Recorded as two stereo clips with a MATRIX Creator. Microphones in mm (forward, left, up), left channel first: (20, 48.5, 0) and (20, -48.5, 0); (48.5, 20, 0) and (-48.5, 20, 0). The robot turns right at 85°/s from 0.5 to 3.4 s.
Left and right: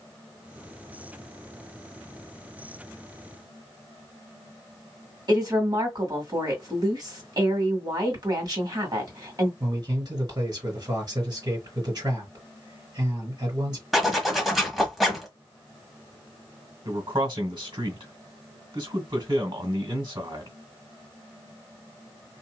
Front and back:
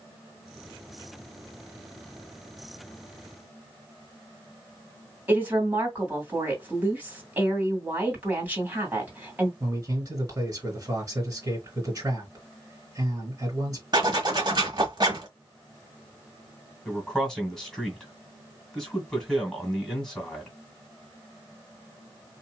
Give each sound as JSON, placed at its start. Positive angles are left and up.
{"t": 5.3, "sound": "a woman speaking", "azimuth_deg": -115, "distance_m": 2.0}
{"t": 9.6, "sound": "a man speaking", "azimuth_deg": -125, "distance_m": 2.5}
{"t": 13.9, "sound": "a zipper", "azimuth_deg": 180, "distance_m": 1.3}
{"t": 16.9, "sound": "a man speaking", "azimuth_deg": -85, "distance_m": 2.0}